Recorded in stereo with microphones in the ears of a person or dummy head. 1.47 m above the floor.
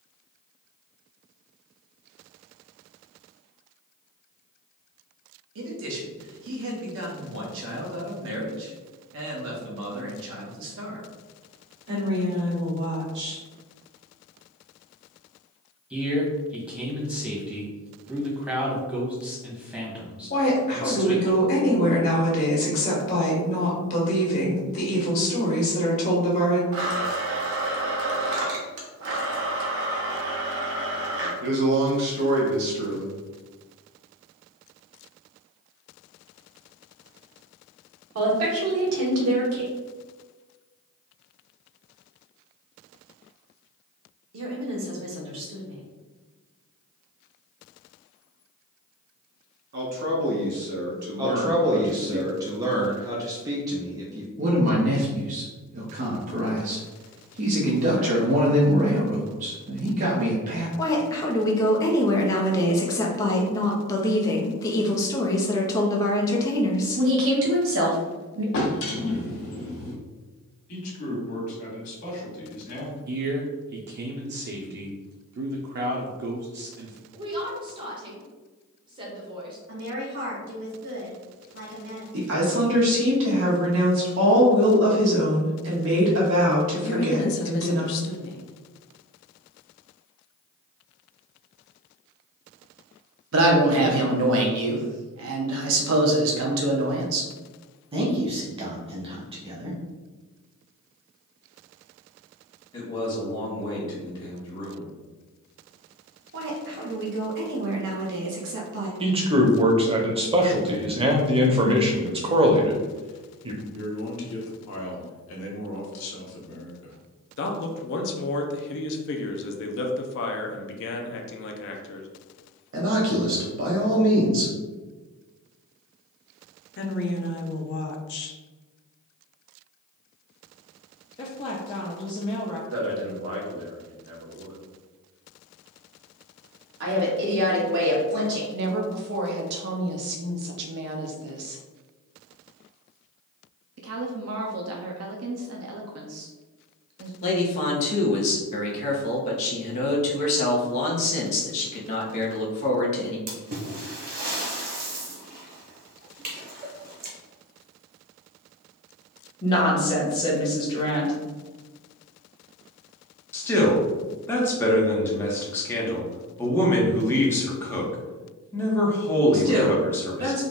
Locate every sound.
5.5 s a man speaking: 75° right (ahead or behind), 1.3 m
11.9 s a woman speaking: 65° right (ahead or behind), 1.8 m
15.9 s a man speaking: 10° right (ahead or behind), 1.4 m
20.3 s a woman speaking: 45° left (ahead or behind), 1.8 m
26.7 s a blender: 65° right (ahead or behind), 1.0 m
31.4 s a man speaking: 65° right (ahead or behind), 1.1 m
38.1 s a woman speaking: 80° right, 1.6 m
44.3 s a woman speaking: 75° right (ahead or behind), 1.2 m
49.7 s a man speaking: 55° right (ahead or behind), 1.4 m
51.2 s a man speaking: 20° right (ahead or behind), 0.6 m
54.4 s a man speaking: 45° right (ahead or behind), 1.0 m
60.8 s a woman speaking: 20° left (ahead or behind), 0.9 m
67.0 s a woman speaking: 75° right (ahead or behind), 1.2 m
68.5 s a drawer: 65° left (ahead or behind), 1.6 m
70.7 s a man speaking: 50° left (ahead or behind), 1.9 m
73.1 s a man speaking: 55° right (ahead or behind), 0.6 m
77.1 s a woman speaking: 30° right (ahead or behind), 1.3 m
79.7 s a woman speaking: 60° right (ahead or behind), 1.8 m
82.1 s a woman speaking: 75° right (ahead or behind), 1.5 m
86.8 s a woman speaking: 65° left (ahead or behind), 0.8 m
93.3 s a man speaking: 80° right, 0.9 m
97.9 s a man speaking: 30° right (ahead or behind), 0.9 m
102.7 s a man speaking: 35° left (ahead or behind), 1.7 m
106.3 s a woman speaking: 65° right (ahead or behind), 1.0 m
109.0 s a man speaking: 25° right (ahead or behind), 0.6 m
113.7 s a man speaking: 80° left, 1.2 m
117.4 s a man speaking: 65° left (ahead or behind), 0.7 m
122.7 s a man speaking: 70° right (ahead or behind), 1.6 m
126.8 s a woman speaking: 55° left (ahead or behind), 0.6 m
131.2 s a woman speaking: 30° left (ahead or behind), 0.6 m
132.7 s a man speaking: 75° right (ahead or behind), 1.3 m
136.8 s a woman speaking: 60° right (ahead or behind), 1.6 m
138.5 s a woman speaking: 60° right (ahead or behind), 0.8 m
143.8 s a woman speaking: 80° right, 0.6 m
147.2 s a man speaking: 40° left (ahead or behind), 1.1 m
153.3 s a splash: 45° right (ahead or behind), 0.9 m
159.4 s a woman speaking: 25° left (ahead or behind), 1.3 m
163.3 s a man speaking: 15° left (ahead or behind), 1.1 m
169.3 s a man speaking: 45° right (ahead or behind), 1.5 m